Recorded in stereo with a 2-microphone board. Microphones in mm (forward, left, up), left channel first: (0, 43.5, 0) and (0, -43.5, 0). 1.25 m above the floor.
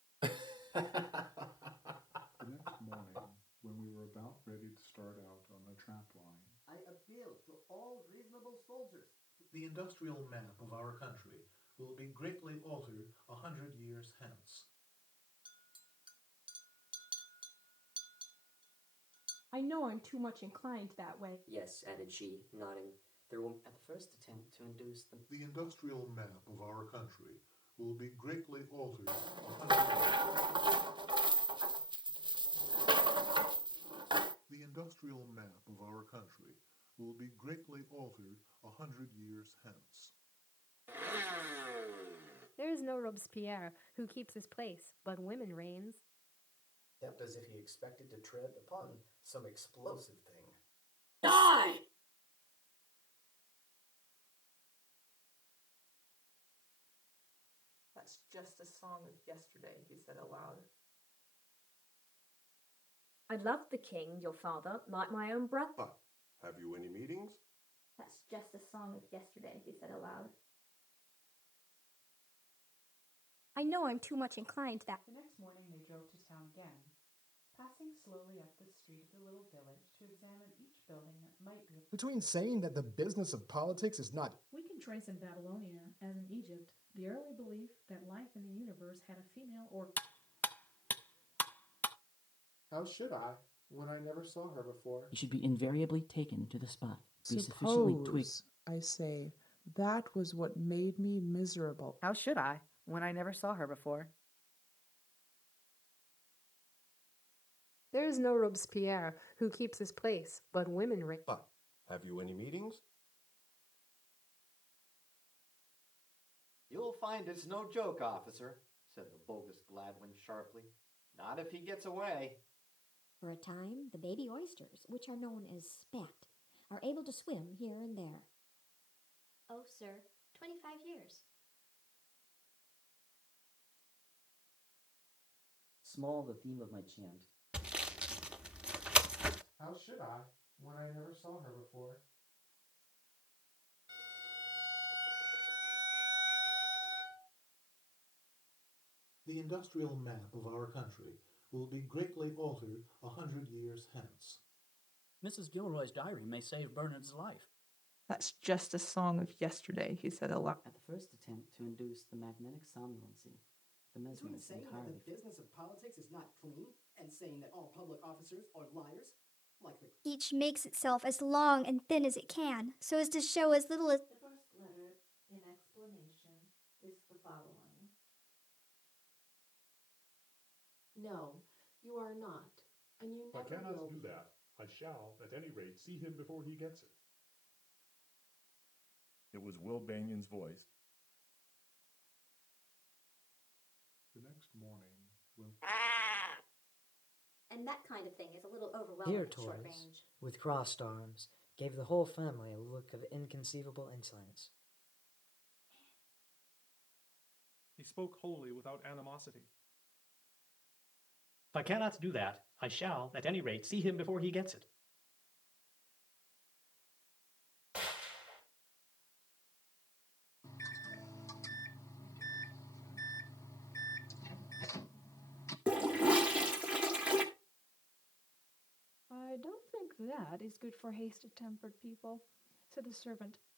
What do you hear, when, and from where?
0.2 s laughter: 70° right (ahead or behind), 1.3 m; by 3.3 s 35° right (ahead or behind), 5 m
2.4 s a man speaking: 25° left (ahead or behind), 3 m
6.7 s a man speaking: 55° left (ahead or behind), 4 m
9.5 s a man speaking: 20° left (ahead or behind), 6.5 m
15.4 s a clink: 70° right (ahead or behind), 1.4 m
19.5 s a woman speaking: 40° right (ahead or behind), 1.2 m
21.5 s a man speaking: 30° right (ahead or behind), 3 m
23.6 s a man speaking: 5° left (ahead or behind), 6.5 m
25.3 s a man speaking: 40° left (ahead or behind), 3.5 m
29.1 s a rattle: 65° right (ahead or behind), 0.8 m
34.5 s a man speaking: 40° right (ahead or behind), 1.4 m
40.9 s a blender: 25° right (ahead or behind), 1.4 m
42.6 s a woman speaking: 20° left (ahead or behind), 0.7 m
47.0 s a man speaking: 45° left (ahead or behind), 5 m
51.2 s a shout: 65° right (ahead or behind), 1.8 m
58.0 s a woman speaking: 40° right (ahead or behind), 4 m
63.3 s a man speaking: 25° right (ahead or behind), 1.8 m
65.8 s a man speaking: 35° right (ahead or behind), 2.5 m
68.0 s a woman speaking: 10° left (ahead or behind), 3.5 m
73.6 s a woman speaking: 30° right (ahead or behind), 0.5 m
75.1 s a woman speaking: 55° left (ahead or behind), 3 m
81.9 s a man speaking: 55° right (ahead or behind), 0.9 m
84.5 s a woman speaking: 5° right (ahead or behind), 2.5 m
90.0 s cutlery clinking: 20° left (ahead or behind), 0.5 m
92.7 s a man speaking: 60° left (ahead or behind), 3.5 m
95.1 s a man speaking: 75° left (ahead or behind), 0.6 m
97.2 s a woman speaking: 45° left (ahead or behind), 0.7 m
102.0 s a man speaking: 20° left (ahead or behind), 0.6 m
107.9 s a woman speaking: 35° left (ahead or behind), 0.7 m
111.3 s a man speaking: 65° left (ahead or behind), 1.2 m
116.7 s a man speaking: 15° right (ahead or behind), 3.5 m
123.2 s a woman speaking: 80° left, 0.6 m
129.5 s a woman speaking: 5° left (ahead or behind), 4.5 m
135.8 s a man speaking: 35° right (ahead or behind), 1.8 m
137.5 s sawing: 10° right (ahead or behind), 0.9 m
139.6 s a man speaking: 45° left (ahead or behind), 6 m
143.9 s a violin: 55° right (ahead or behind), 4 m
149.3 s a man speaking: 55° left (ahead or behind), 5 m
155.2 s a man speaking: 65° left (ahead or behind), 0.8 m
158.1 s a woman speaking: 10° right (ahead or behind), 0.7 m
160.6 s a man speaking: 5° left (ahead or behind), 1.4 m
164.1 s a man speaking: 30° left (ahead or behind), 7.5 m
170.1 s a woman speaking: 5° right (ahead or behind), 0.6 m
174.1 s a woman speaking: 35° left (ahead or behind), 6 m
180.9 s a woman speaking: 35° left (ahead or behind), 9 m
183.3 s a man speaking: 45° right (ahead or behind), 1.9 m
189.3 s a man speaking: 30° left (ahead or behind), 0.8 m
194.1 s a man speaking: 10° left (ahead or behind), 3 m
195.6 s a cat meowing: 20° left (ahead or behind), 0.6 m
197.5 s a woman speaking: 35° left (ahead or behind), 3.5 m
199.1 s a man speaking: 70° left (ahead or behind), 1.1 m
205.7 s whispering: 20° left (ahead or behind), 8.5 m
207.8 s a man speaking: 20° left (ahead or behind), 1.2 m
211.5 s a man speaking: 15° right (ahead or behind), 1.5 m
217.7 s a gunshot: 15° right (ahead or behind), 5.5 m
220.4 s a microwave: 35° left (ahead or behind), 0.8 m
225.7 s a toilet flushing: 15° right (ahead or behind), 2.5 m
229.1 s a woman speaking: 10° left (ahead or behind), 1.0 m